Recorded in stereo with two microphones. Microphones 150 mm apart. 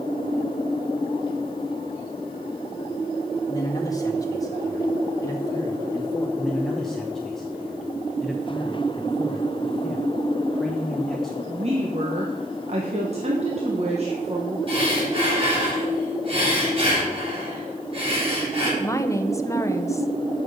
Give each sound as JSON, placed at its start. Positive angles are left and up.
{"t": 3.5, "sound": "a man speaking", "side_deg": 25, "distance_m": 2.0}
{"t": 6.4, "sound": "a man speaking", "side_deg": 5, "distance_m": 1.0}
{"t": 11.5, "sound": "a woman speaking", "side_deg": -45, "distance_m": 1.2}
{"t": 14.7, "sound": "breathing", "side_deg": -35, "distance_m": 5.5}
{"t": 18.8, "sound": "a woman speaking", "side_deg": 20, "distance_m": 0.8}